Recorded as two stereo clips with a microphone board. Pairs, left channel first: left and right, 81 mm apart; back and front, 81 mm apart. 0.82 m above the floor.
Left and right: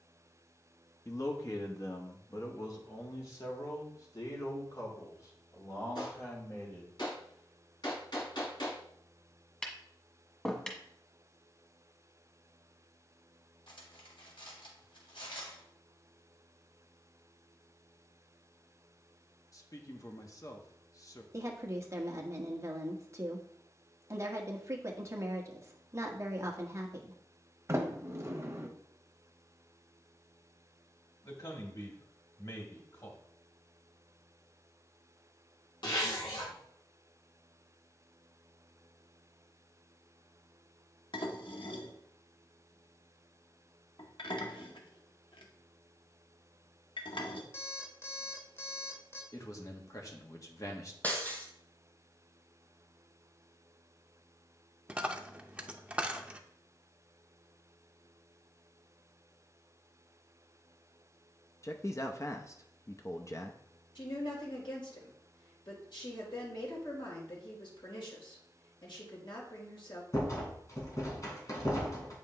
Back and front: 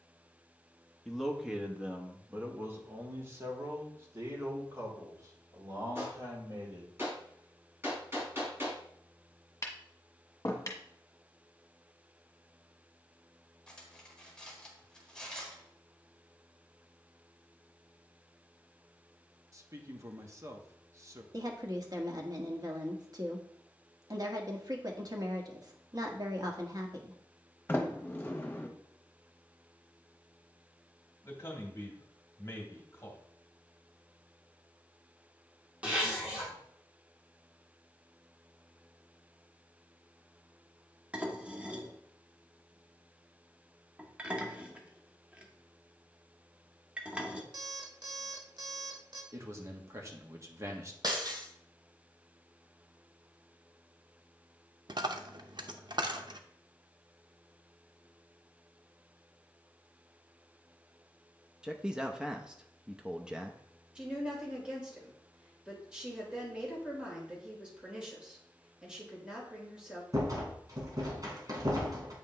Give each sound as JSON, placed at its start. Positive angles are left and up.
{"t": 1.1, "sound": "a man speaking", "azimuth_deg": 95, "distance_m": 1.1}
{"t": 6.0, "sound": "a gunshot", "azimuth_deg": 60, "distance_m": 4.5}
{"t": 9.6, "sound": "tapping", "azimuth_deg": 165, "distance_m": 1.3}
{"t": 13.7, "sound": "cutlery clinking", "azimuth_deg": 100, "distance_m": 2.0}
{"t": 19.5, "sound": "a man speaking", "azimuth_deg": 45, "distance_m": 0.9}
{"t": 21.3, "sound": "a woman speaking", "azimuth_deg": -35, "distance_m": 1.3}
{"t": 27.7, "sound": "a sliding door", "azimuth_deg": -125, "distance_m": 1.0}
{"t": 31.2, "sound": "a man speaking", "azimuth_deg": 125, "distance_m": 2.0}
{"t": 35.8, "sound": "a zipper", "azimuth_deg": 75, "distance_m": 2.5}
{"t": 41.1, "sound": "dishes clattering", "azimuth_deg": 75, "distance_m": 1.0}
{"t": 47.5, "sound": "an alarm clock", "azimuth_deg": 30, "distance_m": 1.2}
{"t": 49.3, "sound": "a man speaking", "azimuth_deg": 50, "distance_m": 1.2}
{"t": 51.0, "sound": "breaking glass", "azimuth_deg": 20, "distance_m": 1.6}
{"t": 54.9, "sound": "a dropped coin", "azimuth_deg": -15, "distance_m": 0.6}
{"t": 61.6, "sound": "a man speaking", "azimuth_deg": 75, "distance_m": 0.6}
{"t": 64.0, "sound": "a woman speaking", "azimuth_deg": 80, "distance_m": 3.5}
{"t": 70.1, "sound": "a rattle", "azimuth_deg": 45, "distance_m": 2.0}